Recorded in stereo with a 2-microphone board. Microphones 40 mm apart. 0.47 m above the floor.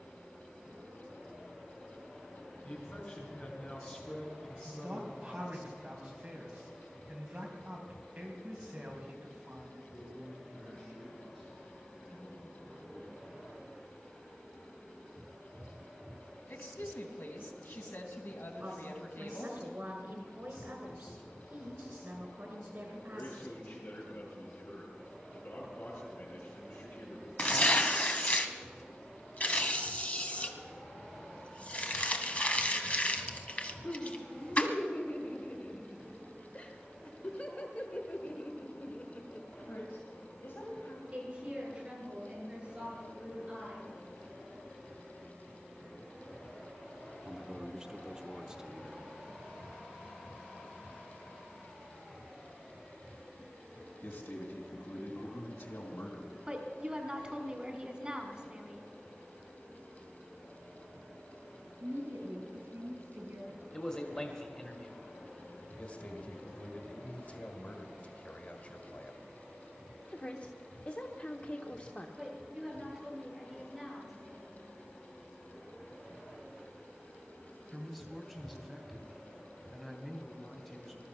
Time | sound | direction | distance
2.6 | a man speaking | 45° left (ahead or behind) | 5.5 m
4.7 | a man speaking | 35° right (ahead or behind) | 3.5 m
9.9 | a man speaking | centre (ahead or behind) | 6.5 m
16.5 | a woman speaking | 75° left (ahead or behind) | 3 m
18.6 | a woman speaking | 55° right (ahead or behind) | 2.5 m
23.1 | a man speaking | 65° left (ahead or behind) | 5.5 m
27.4 | tearing paper | 40° left (ahead or behind) | 1.2 m
33.8 | laughter | 40° left (ahead or behind) | 1.7 m
39.5 | a woman speaking | 70° left (ahead or behind) | 2.5 m
41.1 | a woman speaking | 25° right (ahead or behind) | 7 m
47.2 | a man speaking | 15° right (ahead or behind) | 0.9 m
54.0 | a man speaking | 75° left (ahead or behind) | 3 m
56.5 | a woman speaking | 25° right (ahead or behind) | 1.6 m
61.8 | a woman speaking | 75° right (ahead or behind) | 5 m
63.7 | a man speaking | 20° left (ahead or behind) | 1.7 m
65.8 | a man speaking | 35° left (ahead or behind) | 1.9 m
70.1 | a woman speaking | 30° left (ahead or behind) | 0.9 m
72.2 | a woman speaking | 5° left (ahead or behind) | 6.5 m
77.7 | a man speaking | 5° left (ahead or behind) | 2.5 m